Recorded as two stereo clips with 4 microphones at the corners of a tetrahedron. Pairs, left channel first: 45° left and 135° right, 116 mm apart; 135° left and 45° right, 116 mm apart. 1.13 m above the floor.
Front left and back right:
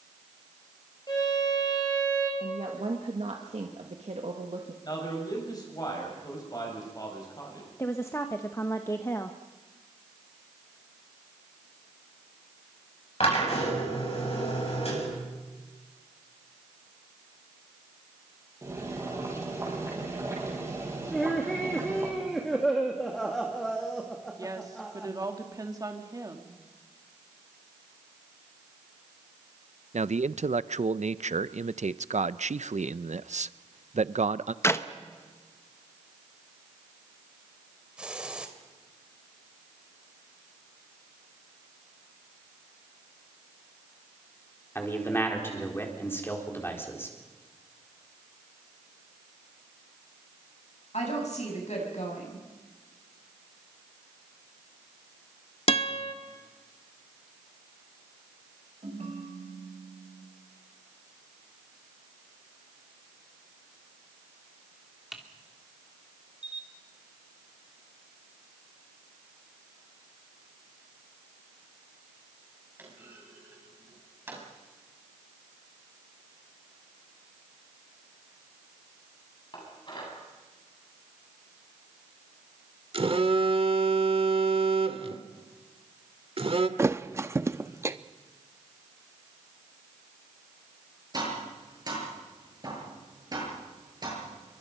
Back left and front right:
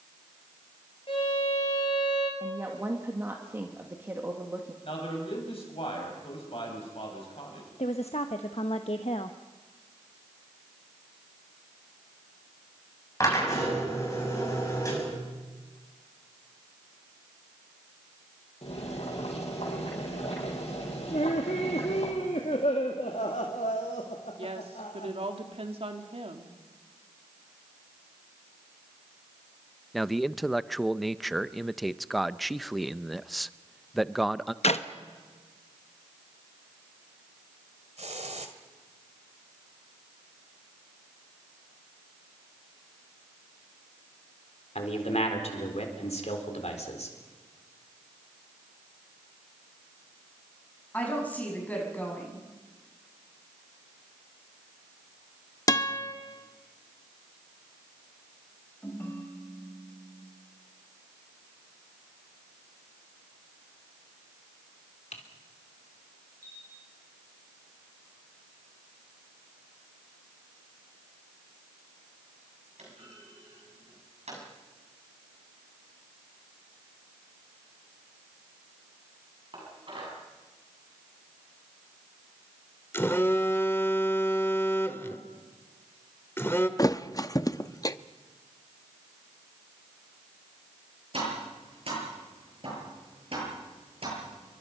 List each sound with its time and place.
1.1 s a violin: 100° left, 5 m
2.4 s a woman speaking: 115° right, 1.9 m
4.8 s a man speaking: 100° left, 6 m
7.8 s a woman speaking: 110° left, 1.0 m
13.2 s a drill: 75° left, 8 m
18.6 s boiling: 160° left, 6.5 m
21.1 s laughter: 130° left, 2 m
24.4 s a woman speaking: 75° right, 2.5 m
29.9 s a man speaking: 135° right, 0.6 m
34.6 s a clap: 110° left, 0.9 m
38.0 s a hiss: 55° right, 2 m
44.8 s a man speaking: 115° left, 4 m
50.9 s a woman speaking: 60° left, 7 m
55.7 s a guitar: 75° left, 1.3 m
58.8 s a ringtone: 155° right, 4.5 m
65.1 s typing on a keyboard: 135° left, 2.5 m
66.4 s a camera shutter: 150° right, 3.5 m
72.8 s a clunk: 65° right, 6.5 m
79.5 s dishes clattering: 5° right, 6.5 m
82.9 s a phone buzzing: 160° right, 1.3 m
86.8 s a thud: 175° left, 0.6 m
91.1 s tapping: 80° right, 9 m